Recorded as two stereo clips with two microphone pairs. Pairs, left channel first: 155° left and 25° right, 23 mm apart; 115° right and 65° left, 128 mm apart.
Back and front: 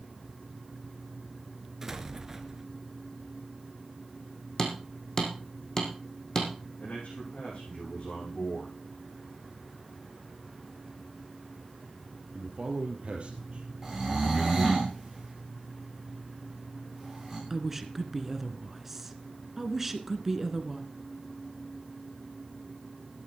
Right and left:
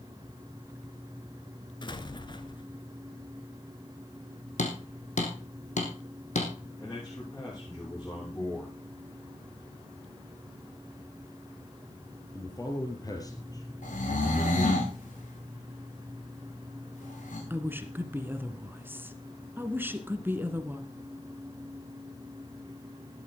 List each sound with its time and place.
1.8 s an explosion: 90° right, 1.2 m
4.6 s hammering: 135° right, 3 m
6.8 s a man speaking: 175° right, 6 m
12.3 s a man speaking: 60° right, 3 m
13.8 s snoring: 105° right, 4 m
17.5 s a woman speaking: 30° left, 1.3 m